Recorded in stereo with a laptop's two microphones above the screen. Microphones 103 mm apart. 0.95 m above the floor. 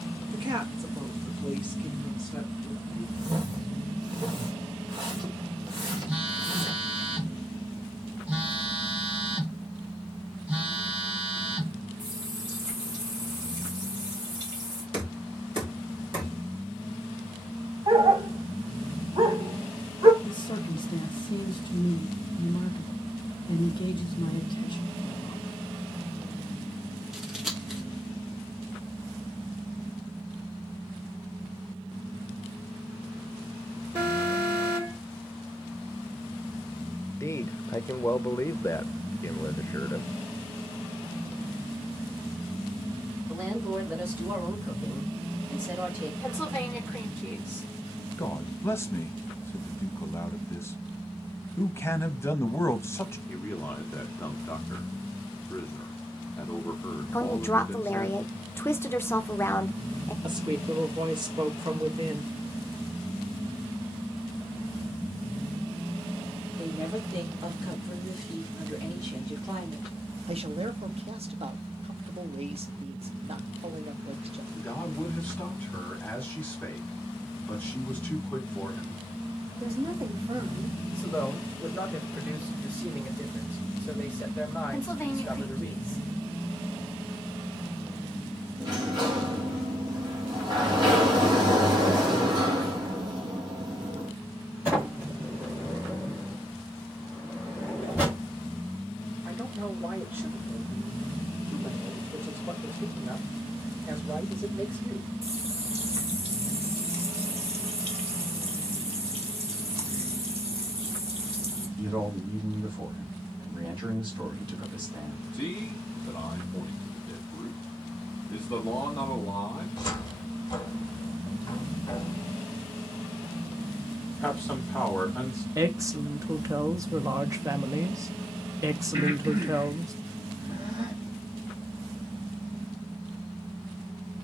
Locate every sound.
0.3 s a woman speaking: 50° right (ahead or behind), 1.0 m; by 3.0 s 10° left (ahead or behind), 1.9 m
3.1 s a whoosh: 45° right (ahead or behind), 1.2 m
6.1 s a phone buzzing: 15° right (ahead or behind), 0.9 m
12.0 s a running tap: 45° right (ahead or behind), 3 m
14.9 s knocking: 50° right (ahead or behind), 3 m
17.9 s a dog barking: 70° right (ahead or behind), 1.6 m
20.2 s a man speaking: 50° left (ahead or behind), 0.9 m
27.1 s scissors: 5° right (ahead or behind), 1.1 m
34.0 s an alarm: 40° right (ahead or behind), 3.5 m
37.2 s a man speaking: 30° left (ahead or behind), 0.5 m
43.3 s a woman speaking: 20° right (ahead or behind), 2 m
46.2 s a woman speaking: 10° right (ahead or behind), 3 m
48.2 s a man speaking: 25° left (ahead or behind), 0.6 m
53.3 s a man speaking: 20° left (ahead or behind), 0.8 m
57.1 s a woman speaking: 25° left (ahead or behind), 0.7 m
60.2 s a woman speaking: 50° right (ahead or behind), 1.1 m
66.6 s a woman speaking: 35° right (ahead or behind), 2.5 m
70.3 s a man speaking: 70° right (ahead or behind), 0.7 m
74.5 s a man speaking: 15° left (ahead or behind), 2 m
79.6 s a woman speaking: 60° right (ahead or behind), 1.6 m
80.9 s a man speaking: 15° right (ahead or behind), 2.5 m
84.7 s a woman speaking: 15° left (ahead or behind), 1.8 m
88.6 s a sliding door: 45° right (ahead or behind), 1.6 m
94.7 s a sliding door: 20° right (ahead or behind), 2.5 m
99.2 s a man speaking: 25° right (ahead or behind), 1.9 m
105.2 s a running tap: 70° right (ahead or behind), 1.3 m
111.8 s a man speaking: 50° right (ahead or behind), 3.5 m
115.3 s a man speaking: 20° left (ahead or behind), 1.1 m
119.8 s a cupboard door: 35° left (ahead or behind), 1.2 m
124.2 s a man speaking: 5° left (ahead or behind), 2.5 m
125.5 s a woman speaking: 30° right (ahead or behind), 0.5 m
128.9 s breathing: 55° right (ahead or behind), 3 m